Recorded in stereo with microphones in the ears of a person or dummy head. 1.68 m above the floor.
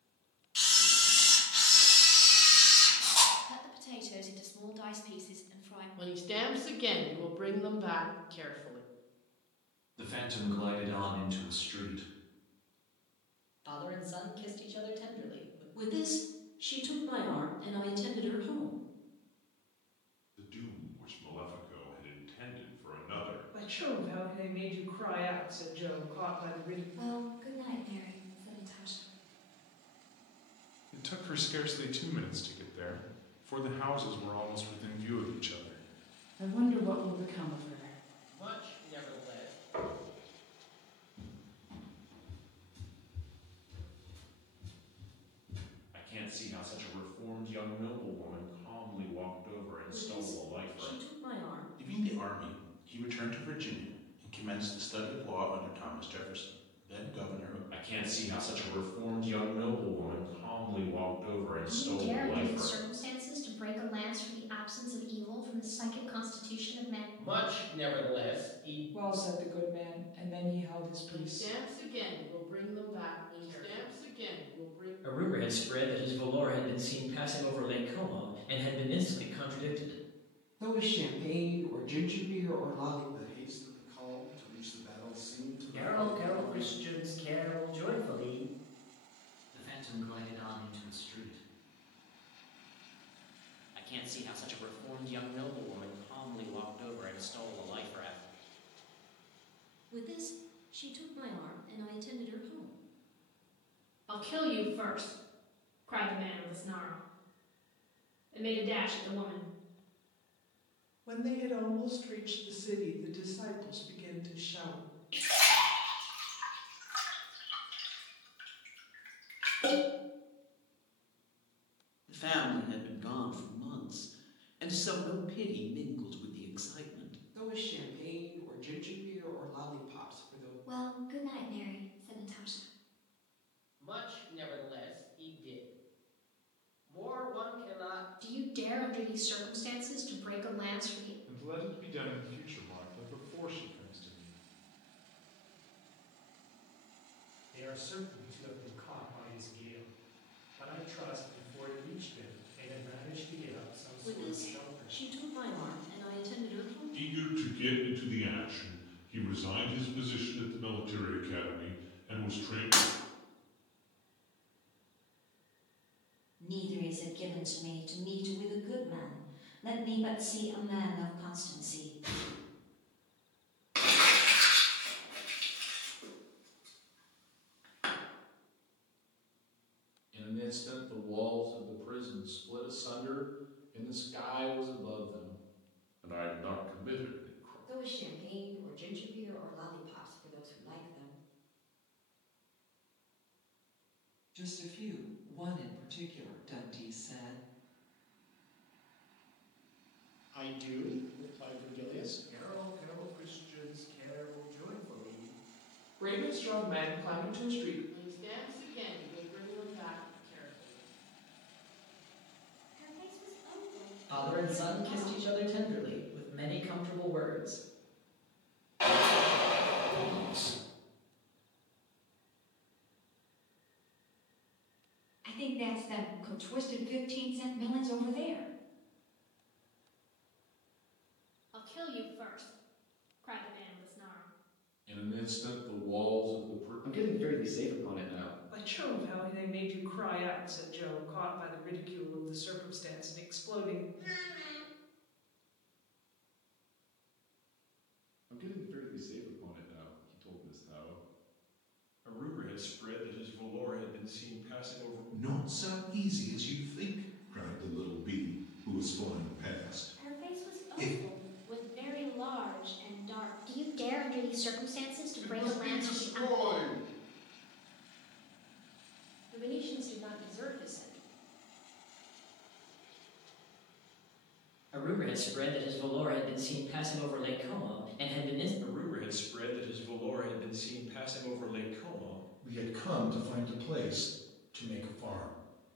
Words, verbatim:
Cut the potatoes into small diced pieces and fry. When he stamps again, you will bring them back carefully. The phantom glided on into the street. Father and son kissed each other tenderly. With this, she took my arm, and I attended her home. The doom which Malefico had intended for another. By Jove, how they made you cry out, said Joe, caught by the rhythm. Well, good night, Mary, said Natasha. It took her scarcely two minutes to get there, for the houses were almost within view of each other. I wonder what will become of her. Much, nevertheless. I can't see how such a reformed young noblewoman calmly walked over and stole a life from her. She took my arm. Leaving the army, he returned to Virginia and commenced the study of law under Thomas Jefferson, then governor of... I can't see how such a reformed young noblewoman calmly walked over and stole a life from her. Given circumstances to break a lance for the absence of evil from the psychic constitution of men. Much, nevertheless, he... Well said the good man, and then he held his peace. When he stamps again, we'll bring them back. When he stamps again, we'll bring... A rumor had spread that his volor had been seen passing over Lake Como and had been instantly contradicted. Though his champagne, or ginger beer, or lolly, the haste of the calm to reach the battle seemed to... Carol, carol, Christians, carol joyfully. The phantom glided on into the street. I can't see how such a reformed young noblewoman calmly walked over and stole a life raft. With this, she took my arm, and I attended her home. I'll kill you first, cried the man with a snarl, and made a dash at the woman. When they had almost reached the city, the disciples began to shout. The family had been gone for months, and so no pity mingled with the excitement. There was champagne, or ginger beer, or lollipops for the... Well, good night, Mary, said Natasha. Much, nevertheless, he did. More one cannot... Do you dare, under these circumstances, to break a lance for the... And let it be done in the future, Martha, before she comes to me. They are certain to have been caught by his gale, but I trust before it reached them, they had managed to get up some sort of shelter. She took my arm, and I attended her home. Eager to get into the action, he resigned his position at the military academy and was trained... Neither is it given to me to meet with a good man. Let me but see a man of constancy. In an instant, the walls of the prison split asunder, and the sky was above them. And I had not committed any crime. There was champagne, or ginger beer, or lollipops for those who like them. Just a few. One in particular, Dundee said. I do, replied Virgilius. Carol, carol, Christians, carol joyfully. Brave and strong man climbing to a street. When he stamps again, we bring them back carefully. Her face was open. Father and son kissed each other tenderly, with many comfortable words. I think that's them twisted fifteen cent melons over there. I'll kill you first, cried the man with a snarl. In an instant, the walls of the prison... I'm getting fairly safe upon it now. By Jove, how they made you cry out, said Joe, caught by the ridicule of the circumstance and exploding. I'm getting fairly safe upon it now, he told Miss Howe. A rumor had spread that his volor had been seen passing over... Not so easy as you think, cried the little bee, who was flying past. Her face was oval, with very large and dark. Do you dare, under these circumstances, to break a lance for the apple? The Venetians did not deserve this sentence. A rumor had spread that his volor had been seen passing over Lake Como, and had been in... A rumor had spread that his volor had been seen passing over Lake Como. We had come to find a place to make a farm.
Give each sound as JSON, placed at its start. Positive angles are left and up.
{"t": 0.6, "sound": "a camera shutter", "side_deg": 0, "distance_m": 0.9}
{"t": 3.5, "sound": "a woman speaking", "side_deg": 50, "distance_m": 0.6}
{"t": 6.0, "sound": "a woman speaking", "side_deg": 0, "distance_m": 0.6}
{"t": 10.0, "sound": "a man speaking", "side_deg": -25, "distance_m": 1.1}
{"t": 13.7, "sound": "a man speaking", "side_deg": 25, "distance_m": 0.9}
{"t": 15.8, "sound": "a woman speaking", "side_deg": 25, "distance_m": 0.9}
{"t": 20.4, "sound": "a man speaking", "side_deg": 60, "distance_m": 0.7}
{"t": 23.5, "sound": "a woman speaking", "side_deg": -45, "distance_m": 0.7}
{"t": 26.9, "sound": "a woman speaking", "side_deg": -60, "distance_m": 1.4}
{"t": 30.9, "sound": "a man speaking", "side_deg": 70, "distance_m": 0.6}
{"t": 36.4, "sound": "a woman speaking", "side_deg": -20, "distance_m": 0.6}
{"t": 38.3, "sound": "a man speaking", "side_deg": 10, "distance_m": 0.5}
{"t": 39.7, "sound": "knocking", "side_deg": -50, "distance_m": 0.9}
{"t": 41.2, "sound": "a cupboard door", "side_deg": -30, "distance_m": 1.3}
{"t": 45.9, "sound": "a man speaking", "side_deg": -15, "distance_m": 1.0}
{"t": 49.9, "sound": "a woman speaking", "side_deg": 75, "distance_m": 0.6}
{"t": 51.8, "sound": "a man speaking", "side_deg": -5, "distance_m": 1.0}
{"t": 57.7, "sound": "a man speaking", "side_deg": -50, "distance_m": 1.4}
{"t": 61.7, "sound": "a woman speaking", "side_deg": -5, "distance_m": 1.5}
{"t": 67.2, "sound": "a man speaking", "side_deg": -10, "distance_m": 1.5}
{"t": 68.9, "sound": "a woman speaking", "side_deg": -5, "distance_m": 1.6}
{"t": 71.1, "sound": "a woman speaking", "side_deg": -80, "distance_m": 1.0}
{"t": 73.3, "sound": "a woman speaking", "side_deg": -30, "distance_m": 1.1}
{"t": 75.0, "sound": "a man speaking", "side_deg": 75, "distance_m": 0.9}
{"t": 80.6, "sound": "a woman speaking", "side_deg": -20, "distance_m": 1.0}
{"t": 83.1, "sound": "a man speaking", "side_deg": -15, "distance_m": 1.1}
{"t": 85.7, "sound": "a man speaking", "side_deg": 70, "distance_m": 0.9}
{"t": 89.5, "sound": "a man speaking", "side_deg": -65, "distance_m": 1.3}
{"t": 93.8, "sound": "a man speaking", "side_deg": 50, "distance_m": 0.6}
{"t": 99.9, "sound": "a woman speaking", "side_deg": -50, "distance_m": 0.5}
{"t": 104.1, "sound": "a woman speaking", "side_deg": -45, "distance_m": 1.1}
{"t": 111.1, "sound": "a woman speaking", "side_deg": 20, "distance_m": 0.9}
{"t": 115.1, "sound": "a splash", "side_deg": -15, "distance_m": 0.8}
{"t": 122.1, "sound": "a woman speaking", "side_deg": 60, "distance_m": 0.6}
{"t": 127.3, "sound": "a woman speaking", "side_deg": -75, "distance_m": 0.8}
{"t": 130.7, "sound": "a woman speaking", "side_deg": 5, "distance_m": 1.4}
{"t": 133.8, "sound": "a man speaking", "side_deg": -5, "distance_m": 1.1}
{"t": 138.2, "sound": "a woman speaking", "side_deg": -85, "distance_m": 0.7}
{"t": 141.3, "sound": "a man speaking", "side_deg": -30, "distance_m": 0.5}
{"t": 147.5, "sound": "a man speaking", "side_deg": -10, "distance_m": 1.5}
{"t": 154.0, "sound": "a woman speaking", "side_deg": 60, "distance_m": 0.8}
{"t": 156.9, "sound": "a man speaking", "side_deg": -40, "distance_m": 1.3}
{"t": 162.7, "sound": "breaking glass", "side_deg": 0, "distance_m": 1.6}
{"t": 166.4, "sound": "a woman speaking", "side_deg": 15, "distance_m": 0.8}
{"t": 172.0, "sound": "a whoosh", "side_deg": -10, "distance_m": 1.4}
{"t": 173.8, "sound": "crumpling", "side_deg": -50, "distance_m": 0.8}
{"t": 180.1, "sound": "a man speaking", "side_deg": -45, "distance_m": 1.1}
{"t": 186.0, "sound": "a man speaking", "side_deg": -65, "distance_m": 0.6}
{"t": 187.7, "sound": "a woman speaking", "side_deg": -65, "distance_m": 1.4}
{"t": 194.3, "sound": "a woman speaking", "side_deg": 0, "distance_m": 1.5}
{"t": 200.3, "sound": "a man speaking", "side_deg": 25, "distance_m": 0.8}
{"t": 202.3, "sound": "a man speaking", "side_deg": -70, "distance_m": 0.7}
{"t": 206.0, "sound": "a woman speaking", "side_deg": -85, "distance_m": 0.7}
{"t": 207.9, "sound": "a woman speaking", "side_deg": -15, "distance_m": 1.2}
{"t": 212.8, "sound": "a woman speaking", "side_deg": -55, "distance_m": 1.1}
{"t": 214.1, "sound": "a man speaking", "side_deg": -60, "distance_m": 1.5}
{"t": 218.8, "sound": "a drill", "side_deg": -15, "distance_m": 1.5}
{"t": 225.2, "sound": "a woman speaking", "side_deg": 0, "distance_m": 1.6}
{"t": 231.5, "sound": "a woman speaking", "side_deg": -20, "distance_m": 0.9}
{"t": 234.9, "sound": "a man speaking", "side_deg": -60, "distance_m": 1.4}
{"t": 236.8, "sound": "a man speaking", "side_deg": 45, "distance_m": 1.0}
{"t": 238.5, "sound": "a woman speaking", "side_deg": 65, "distance_m": 0.8}
{"t": 244.0, "sound": "a child speaking", "side_deg": -65, "distance_m": 1.6}
{"t": 248.3, "sound": "a man speaking", "side_deg": -50, "distance_m": 0.5}
{"t": 252.1, "sound": "a man speaking", "side_deg": 55, "distance_m": 1.0}
{"t": 255.1, "sound": "a man speaking", "side_deg": -85, "distance_m": 1.0}
{"t": 260.0, "sound": "a woman speaking", "side_deg": -10, "distance_m": 1.3}
{"t": 263.5, "sound": "a woman speaking", "side_deg": 5, "distance_m": 0.5}
{"t": 265.2, "sound": "a man speaking", "side_deg": 60, "distance_m": 0.9}
{"t": 269.3, "sound": "a woman speaking", "side_deg": 0, "distance_m": 0.6}
{"t": 274.7, "sound": "a man speaking", "side_deg": 0, "distance_m": 1.4}
{"t": 278.6, "sound": "a man speaking", "side_deg": 5, "distance_m": 0.8}
{"t": 282.4, "sound": "a man speaking", "side_deg": -65, "distance_m": 1.6}